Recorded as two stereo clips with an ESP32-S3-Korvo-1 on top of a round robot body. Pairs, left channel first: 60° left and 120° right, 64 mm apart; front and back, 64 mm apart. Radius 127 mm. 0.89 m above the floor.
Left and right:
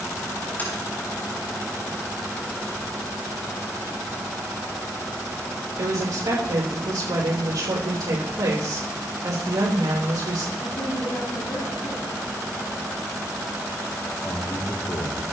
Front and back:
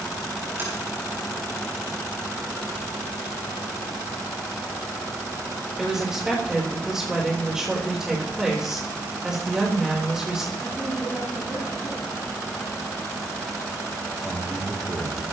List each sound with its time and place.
0.6 s tapping: 120° left, 6.5 m
5.8 s a woman speaking: 100° right, 3.5 m
10.6 s a woman speaking: 95° left, 9.5 m
14.2 s a man speaking: 105° left, 2.5 m